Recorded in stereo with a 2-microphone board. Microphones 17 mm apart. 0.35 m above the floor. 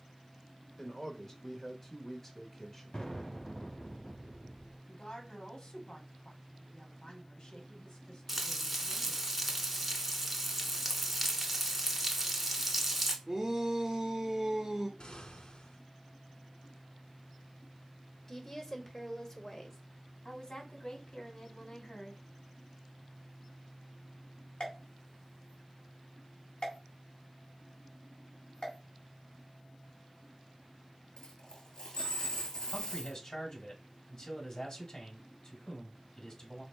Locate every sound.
0.8 s a man speaking: 20° left (ahead or behind), 0.8 m
2.9 s an explosion: 50° left (ahead or behind), 2.5 m
4.9 s a woman speaking: 60° left (ahead or behind), 2.5 m
8.3 s frying: 10° right (ahead or behind), 1.0 m
13.3 s a shout: 20° right (ahead or behind), 0.8 m
15.0 s an explosion: 60° left (ahead or behind), 0.7 m
18.3 s a woman speaking: 25° left (ahead or behind), 1.1 m
20.2 s a woman speaking: 55° left (ahead or behind), 2.5 m
24.6 s a pop: 55° left (ahead or behind), 2 m
31.2 s a dropped coin: 60° left (ahead or behind), 1.4 m
32.7 s a man speaking: 45° left (ahead or behind), 2.5 m